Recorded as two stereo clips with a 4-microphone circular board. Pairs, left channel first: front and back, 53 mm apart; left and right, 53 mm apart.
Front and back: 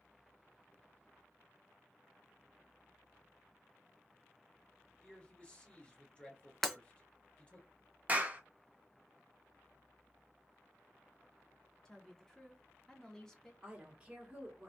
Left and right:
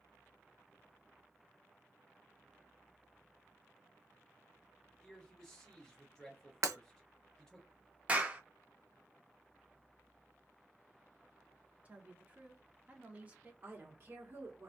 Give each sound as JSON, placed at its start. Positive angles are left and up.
{"t": 5.0, "sound": "a man speaking", "azimuth_deg": 20, "distance_m": 1.2}
{"t": 6.6, "sound": "breaking glass", "azimuth_deg": -85, "distance_m": 0.6}
{"t": 8.1, "sound": "a clap", "azimuth_deg": -140, "distance_m": 0.7}
{"t": 11.8, "sound": "a woman speaking", "azimuth_deg": -70, "distance_m": 0.8}
{"t": 13.6, "sound": "a woman speaking", "azimuth_deg": -120, "distance_m": 1.2}